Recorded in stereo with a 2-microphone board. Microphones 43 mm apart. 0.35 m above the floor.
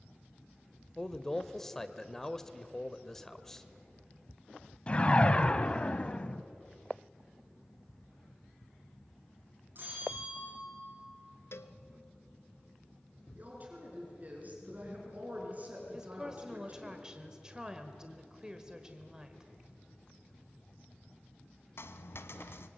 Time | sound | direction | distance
1.0 | a man speaking | 10° left (ahead or behind) | 1.0 m
4.9 | a whoosh | 30° left (ahead or behind) | 0.9 m
9.8 | a bell | 50° right (ahead or behind) | 9.5 m
11.5 | a cowbell | 80° left | 1.0 m
13.3 | a woman speaking | 40° right (ahead or behind) | 5.5 m
15.9 | a woman speaking | 15° right (ahead or behind) | 1.6 m
21.8 | a dropped coin | 75° left (ahead or behind) | 1.1 m